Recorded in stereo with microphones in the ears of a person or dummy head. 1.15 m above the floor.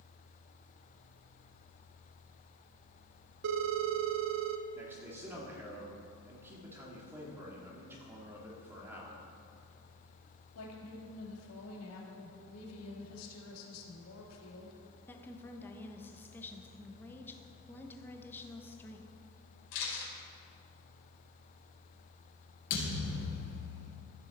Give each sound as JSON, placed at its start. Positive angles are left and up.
{"t": 3.4, "sound": "a phone ringing", "side_deg": -65, "distance_m": 0.6}
{"t": 4.8, "sound": "a man speaking", "side_deg": -15, "distance_m": 2.0}
{"t": 10.6, "sound": "a woman speaking", "side_deg": 80, "distance_m": 2.0}
{"t": 15.1, "sound": "a woman speaking", "side_deg": 10, "distance_m": 0.9}
{"t": 19.7, "sound": "a camera shutter", "side_deg": 75, "distance_m": 3.0}
{"t": 22.7, "sound": "a thud", "side_deg": 60, "distance_m": 3.0}